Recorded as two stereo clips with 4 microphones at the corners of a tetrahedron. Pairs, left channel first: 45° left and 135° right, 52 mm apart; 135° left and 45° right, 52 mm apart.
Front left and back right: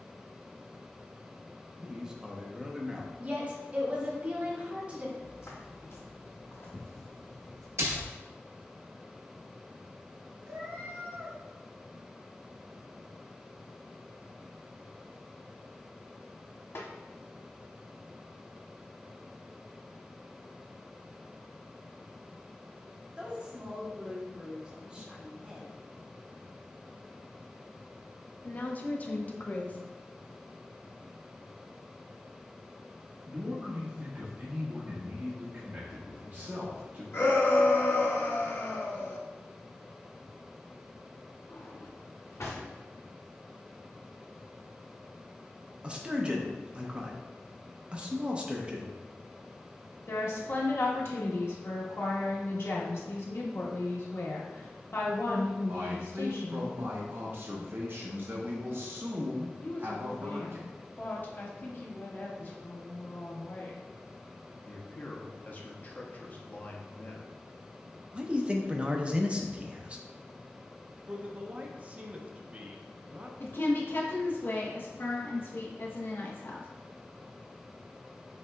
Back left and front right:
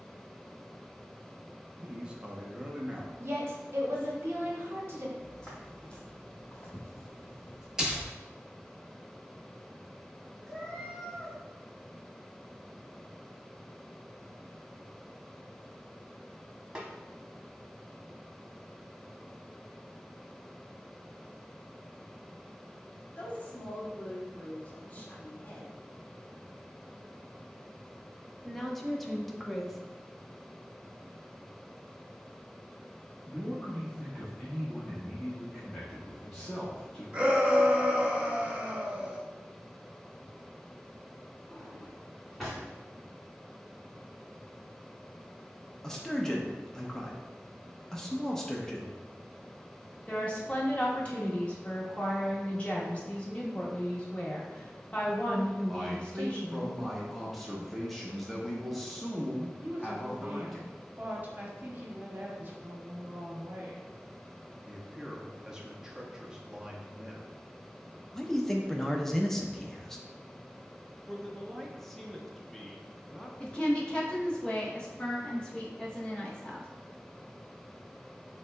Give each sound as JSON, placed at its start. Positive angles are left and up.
{"t": 1.8, "sound": "a man speaking", "azimuth_deg": -70, "distance_m": 0.7}
{"t": 3.2, "sound": "a woman speaking", "azimuth_deg": -70, "distance_m": 1.2}
{"t": 5.2, "sound": "footsteps", "azimuth_deg": 60, "distance_m": 1.6}
{"t": 7.8, "sound": "a splash", "azimuth_deg": -120, "distance_m": 1.1}
{"t": 10.5, "sound": "a cat meowing", "azimuth_deg": -135, "distance_m": 1.7}
{"t": 16.8, "sound": "a snare drum", "azimuth_deg": 25, "distance_m": 0.8}
{"t": 23.2, "sound": "a woman speaking", "azimuth_deg": 170, "distance_m": 0.9}
{"t": 28.4, "sound": "a woman speaking", "azimuth_deg": 50, "distance_m": 0.6}
{"t": 33.2, "sound": "a man speaking", "azimuth_deg": -135, "distance_m": 1.2}
{"t": 37.1, "sound": "a shout", "azimuth_deg": 20, "distance_m": 1.2}
{"t": 41.5, "sound": "a drawer", "azimuth_deg": 50, "distance_m": 1.7}
{"t": 45.8, "sound": "a man speaking", "azimuth_deg": -160, "distance_m": 0.7}
{"t": 50.1, "sound": "a woman speaking", "azimuth_deg": 70, "distance_m": 1.2}
{"t": 55.7, "sound": "a man speaking", "azimuth_deg": -140, "distance_m": 0.7}
{"t": 59.6, "sound": "a woman speaking", "azimuth_deg": 5, "distance_m": 1.1}
{"t": 64.7, "sound": "a man speaking", "azimuth_deg": 25, "distance_m": 0.8}
{"t": 68.1, "sound": "a man speaking", "azimuth_deg": -155, "distance_m": 0.6}
{"t": 71.1, "sound": "a man speaking", "azimuth_deg": -145, "distance_m": 0.6}
{"t": 73.4, "sound": "a woman speaking", "azimuth_deg": 70, "distance_m": 0.8}